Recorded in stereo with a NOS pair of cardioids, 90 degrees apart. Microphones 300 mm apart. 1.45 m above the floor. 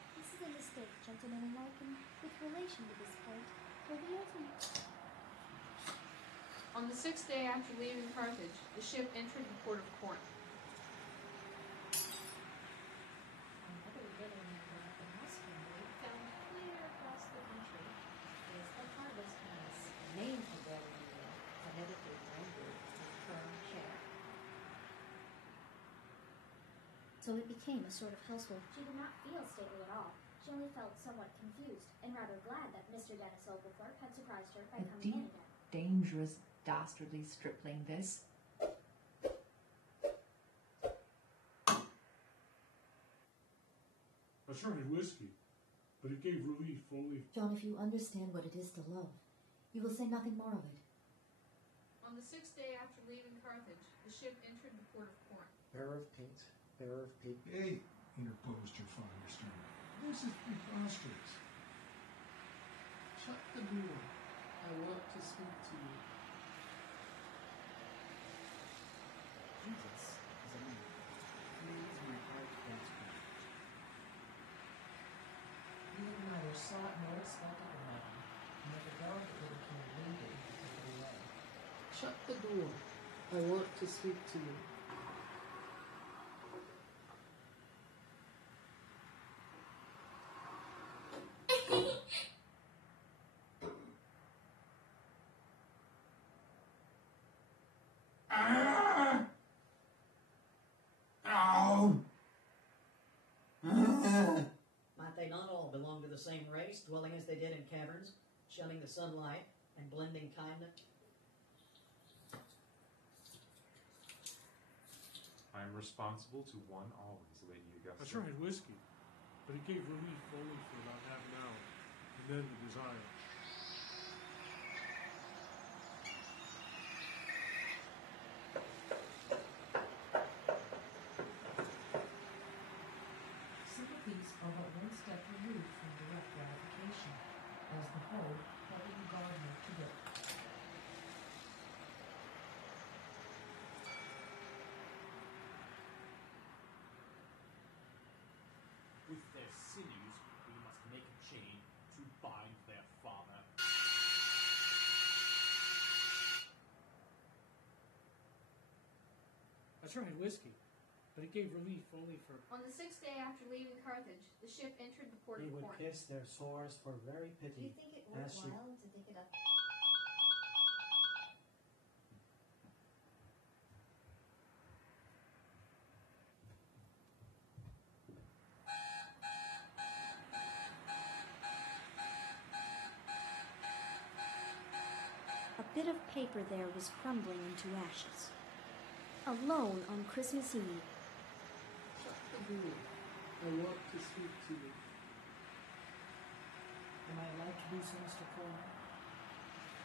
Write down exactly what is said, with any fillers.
This is a mistake, gentlemen, and I can, with relation to this point, reveal to you. On the sixth day after leaving Carthage, the ship entered the port of Corinth. Another little Nebraska found clear across the country is a harvest house. The name of that area, phonetically rendered, is firm chair. So it became a sort of household. She did not feel stately at all. She only felt somewhat confused and rather glad that Mister Dennis Oglethorpe had surprised her by a coming deep, in again. Dangerous, dastardly stripling, this. I tried whiskey, but it gave relief only. John, if you understand what it is to love, you will say nothing more of it. On the sixth day after leaving Carthage, the ship entered the port of Corinth. Bearer of paint, bearer of paint. Hey, interposed your father sternly. This is preposterous. Shut the door. I want to speak to you. Jesus is a man. Please, my heart wants to. You have neither sought nor expected in heaven, and the dog that would have been wounded to take it away. Shut the door. I want to speak to you. Might they not all belong to the same race, dwelling as they did in caverns, shunning the sunlight and blending kindness? I am responsible to one always, Lady Augusta. I tried whiskey, but it gave relief only for about half an hour, and then the desire. Sympathies are but one step removed from direct gratification, as the hoe helping the gardener to work. With their sinews, we must make a chain to bind their father. I tried whiskey, but it gave relief only for... On the sixth day after leaving Carthage, the ship entered the port of Corinth. He would kiss their sores for very pity. Do you think it worthwhile to dig it up? A bit of paper there was crumbling into ashes. Alone on Christmas Eve. Shut the door. I want to speak to you. Am I allowed to do so, Mister Coleman?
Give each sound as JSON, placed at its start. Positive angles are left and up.
{"t": 0.2, "sound": "a woman speaking", "azimuth_deg": 0, "distance_m": 0.7}
{"t": 4.6, "sound": "chewing", "azimuth_deg": -30, "distance_m": 1.1}
{"t": 6.7, "sound": "a woman speaking", "azimuth_deg": 0, "distance_m": 1.1}
{"t": 11.9, "sound": "breaking glass", "azimuth_deg": 30, "distance_m": 2.0}
{"t": 13.6, "sound": "a woman speaking", "azimuth_deg": -15, "distance_m": 1.6}
{"t": 20.0, "sound": "a woman speaking", "azimuth_deg": 0, "distance_m": 1.2}
{"t": 27.2, "sound": "a woman speaking", "azimuth_deg": 30, "distance_m": 0.6}
{"t": 28.7, "sound": "a woman speaking", "azimuth_deg": 10, "distance_m": 1.6}
{"t": 34.8, "sound": "a woman speaking", "azimuth_deg": -30, "distance_m": 1.0}
{"t": 38.6, "sound": "a whoosh", "azimuth_deg": 30, "distance_m": 0.9}
{"t": 41.7, "sound": "tapping", "azimuth_deg": 65, "distance_m": 1.1}
{"t": 44.5, "sound": "a man speaking", "azimuth_deg": 30, "distance_m": 1.3}
{"t": 47.3, "sound": "a woman speaking", "azimuth_deg": -10, "distance_m": 1.3}
{"t": 52.0, "sound": "a woman speaking", "azimuth_deg": 40, "distance_m": 1.4}
{"t": 55.7, "sound": "a man speaking", "azimuth_deg": 10, "distance_m": 0.7}
{"t": 57.5, "sound": "a man speaking", "azimuth_deg": 25, "distance_m": 2.0}
{"t": 63.2, "sound": "a woman speaking", "azimuth_deg": 40, "distance_m": 1.6}
{"t": 69.6, "sound": "a man speaking", "azimuth_deg": 35, "distance_m": 0.7}
{"t": 75.9, "sound": "a woman speaking", "azimuth_deg": 30, "distance_m": 2.0}
{"t": 81.9, "sound": "a woman speaking", "azimuth_deg": -20, "distance_m": 0.8}
{"t": 84.9, "sound": "a sliding door", "azimuth_deg": 0, "distance_m": 0.8}
{"t": 91.5, "sound": "a giggle", "azimuth_deg": -10, "distance_m": 1.7}
{"t": 93.6, "sound": "dishes clattering", "azimuth_deg": 30, "distance_m": 2.0}
{"t": 98.3, "sound": "a shout", "azimuth_deg": 15, "distance_m": 1.9}
{"t": 105.0, "sound": "a man speaking", "azimuth_deg": 25, "distance_m": 1.8}
{"t": 110.8, "sound": "crushing", "azimuth_deg": 60, "distance_m": 1.1}
{"t": 115.5, "sound": "a man speaking", "azimuth_deg": 5, "distance_m": 0.8}
{"t": 118.0, "sound": "a man speaking", "azimuth_deg": 60, "distance_m": 0.6}
{"t": 123.2, "sound": "a bird", "azimuth_deg": 30, "distance_m": 2.0}
{"t": 128.6, "sound": "hammering", "azimuth_deg": -25, "distance_m": 0.8}
{"t": 133.7, "sound": "a woman speaking", "azimuth_deg": 30, "distance_m": 2.0}
{"t": 140.1, "sound": "a pop", "azimuth_deg": 45, "distance_m": 1.5}
{"t": 143.8, "sound": "a bell", "azimuth_deg": -15, "distance_m": 1.0}
{"t": 149.1, "sound": "a man speaking", "azimuth_deg": 10, "distance_m": 1.1}
{"t": 153.6, "sound": "a drill", "azimuth_deg": 40, "distance_m": 1.6}
{"t": 159.8, "sound": "a man speaking", "azimuth_deg": 35, "distance_m": 0.6}
{"t": 162.5, "sound": "a woman speaking", "azimuth_deg": 0, "distance_m": 1.3}
{"t": 165.4, "sound": "a man speaking", "azimuth_deg": 15, "distance_m": 1.4}
{"t": 167.5, "sound": "a woman speaking", "azimuth_deg": 10, "distance_m": 1.8}
{"t": 169.3, "sound": "a ringtone", "azimuth_deg": 10, "distance_m": 1.7}
{"t": 172.1, "sound": "a cupboard door", "azimuth_deg": 10, "distance_m": 0.9}
{"t": 178.7, "sound": "an alarm clock", "azimuth_deg": 30, "distance_m": 1.9}
{"t": 185.6, "sound": "a woman speaking", "azimuth_deg": 0, "distance_m": 0.5}
{"t": 191.9, "sound": "a woman speaking", "azimuth_deg": -10, "distance_m": 1.1}
{"t": 197.1, "sound": "a man speaking", "azimuth_deg": -25, "distance_m": 1.3}